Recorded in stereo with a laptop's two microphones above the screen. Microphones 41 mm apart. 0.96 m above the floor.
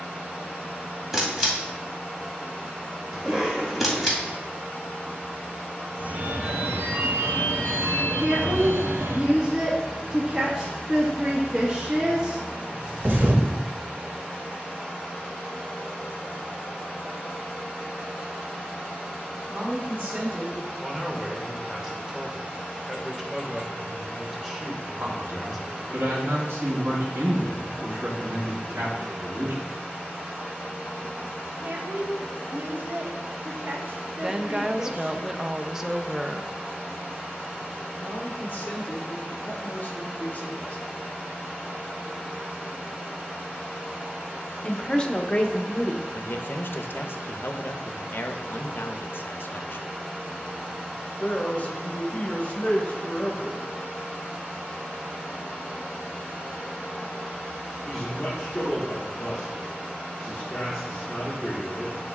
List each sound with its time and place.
1.1 s a camera shutter: 5° right (ahead or behind), 2 m
3.1 s a cough: 15° right (ahead or behind), 3 m
5.9 s a phone ringing: 65° right (ahead or behind), 1.2 m
8.2 s a woman speaking: 20° right (ahead or behind), 1.4 m
13.0 s a thud: 50° right (ahead or behind), 1.4 m
19.5 s a woman speaking: 35° right (ahead or behind), 1.6 m
20.8 s a man speaking: 15° right (ahead or behind), 0.8 m
25.0 s a man speaking: 75° right (ahead or behind), 1.8 m
31.6 s a woman speaking: 55° right (ahead or behind), 0.9 m
34.2 s a woman speaking: 15° right (ahead or behind), 0.6 m
38.0 s a woman speaking: 40° left (ahead or behind), 3 m
44.6 s a woman speaking: 20° left (ahead or behind), 0.7 m
46.1 s a man speaking: 60° left (ahead or behind), 0.7 m
51.2 s a man speaking: 35° left (ahead or behind), 1.1 m
57.9 s a man speaking: 10° left (ahead or behind), 2.5 m